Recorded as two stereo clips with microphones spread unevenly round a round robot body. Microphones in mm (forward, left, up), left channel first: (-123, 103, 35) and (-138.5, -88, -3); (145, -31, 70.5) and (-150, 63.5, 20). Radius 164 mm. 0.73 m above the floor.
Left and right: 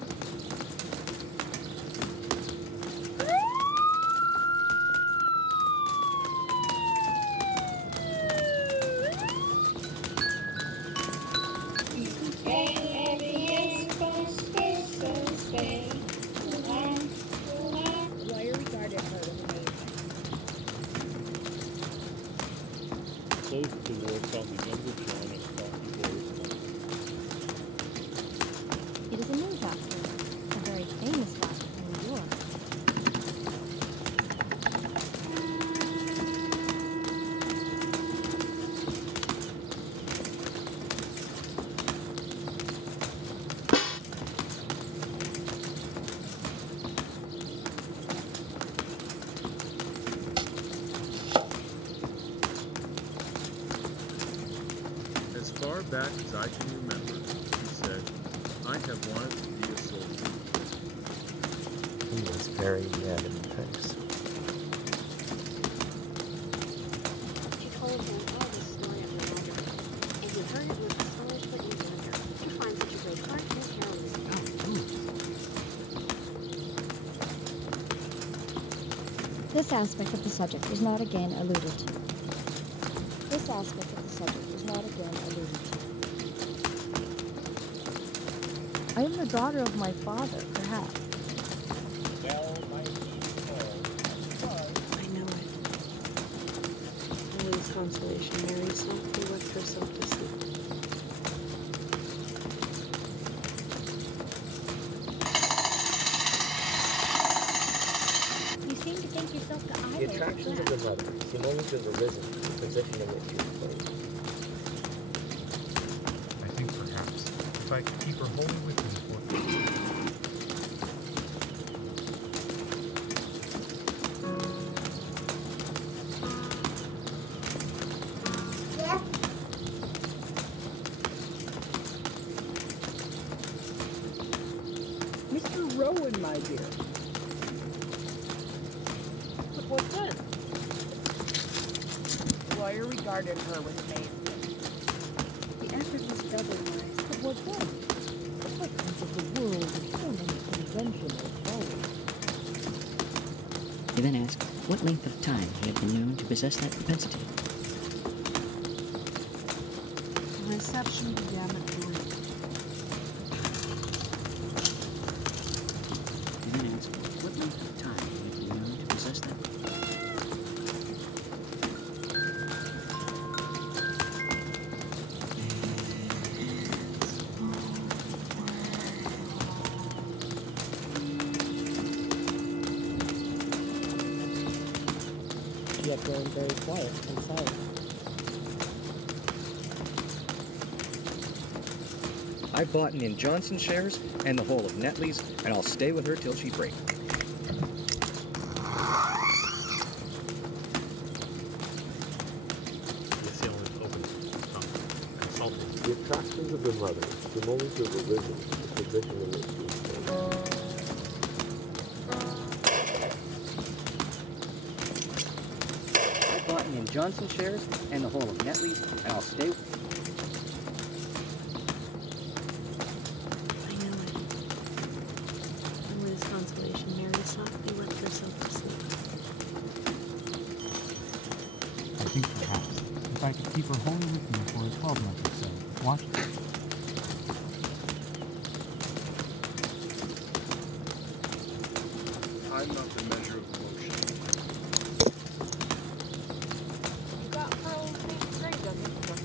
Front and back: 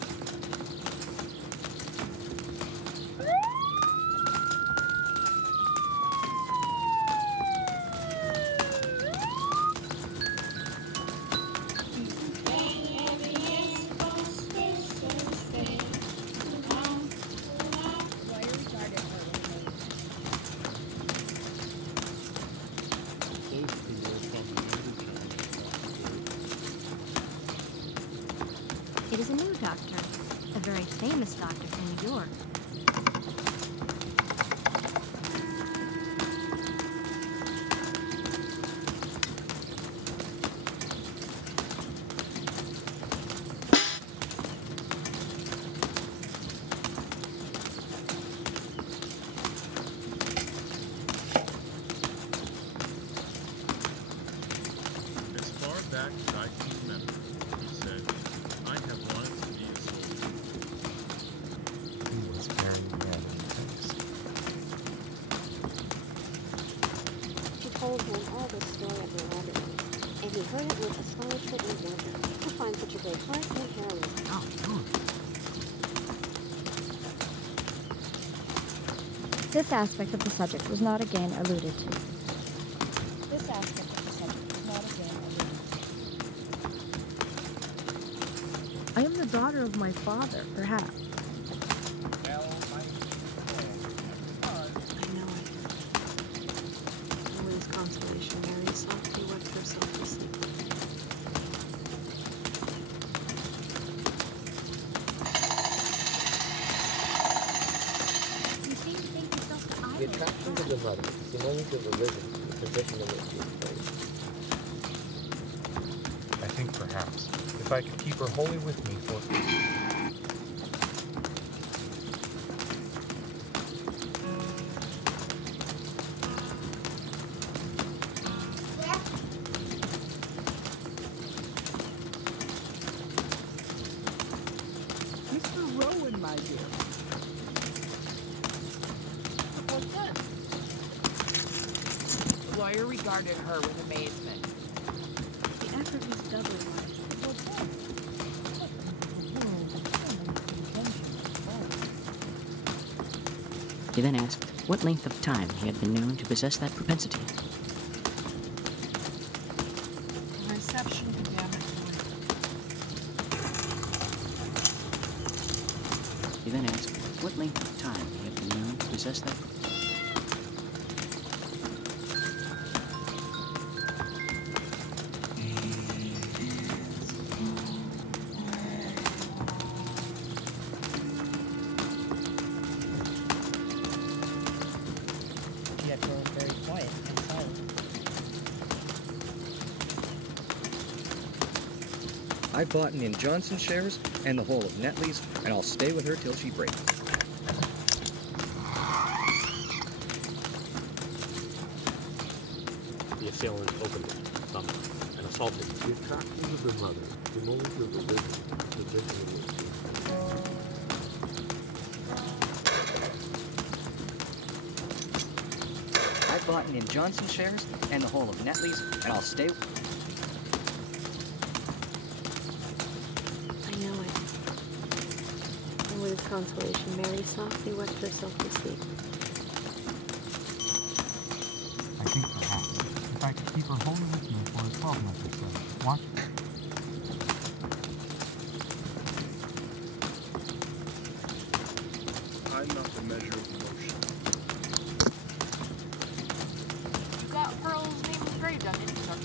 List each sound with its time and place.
3.2 s a siren: 165° left; by 9.7 s 125° left
9.8 s a chime: 170° left
11.9 s singing: 145° right
18.2 s a woman speaking: 135° left
23.4 s a man speaking: 155° right
29.1 s a woman speaking: 55° right
32.9 s typing on a keyboard: 30° right
35.2 s a flute: 145° right
39.2 s a ringtone: 35° left
43.7 s a snare drum: 35° left
50.4 s chopping: 145° right
55.3 s a man speaking: 160° left
62.1 s a man speaking: 170° right
67.6 s a woman speaking: 90° left
74.3 s a man speaking: 120° left
79.5 s a woman speaking: 120° left
83.3 s a woman speaking: 155° left
89.0 s a woman speaking: 15° right
92.2 s a man speaking: 135° left
95.0 s a woman speaking: 130° left
105.2 s hammering: 175° left
108.7 s a woman speaking: 140° left
110.0 s a man speaking: 130° right
116.4 s a man speaking: 70° left
119.3 s a bell: 35° left
124.2 s a piano: 155° left
128.7 s a child speaking: 170° right
135.3 s a woman speaking: 140° left
139.6 s a woman speaking: 150° left
141.1 s crumpling: 70° left
142.5 s a woman speaking: 5° right
145.6 s a woman speaking: 125° left
147.1 s a woman speaking: 175° right
154.0 s a man speaking: 90° left
160.4 s a woman speaking: 155° left
163.3 s keys jangling: 65° left
166.4 s a man speaking: 80° left
169.6 s a cat meowing: 5° right
171.8 s a chime: 160° left
175.4 s a guitar: 80° right
180.9 s a flute: 135° left
185.8 s a woman speaking: 150° left
192.5 s a man speaking: 125° left
196.9 s crushing: 30° right
198.3 s a zipper: 170° right
203.2 s a man speaking: 60° left
205.8 s a man speaking: 160° right
210.1 s a piano: 170° left
212.7 s a gunshot: 140° right
216.3 s a man speaking: 5° right
218.5 s a buzzer: 150° right
223.7 s a woman speaking: 70° left
230.6 s a bell: 50° right
232.0 s a man speaking: 140° left
236.2 s a pop: 170° left
242.5 s a man speaking: 115° left
244.0 s a crack: 150° right
247.2 s a woman speaking: 5° left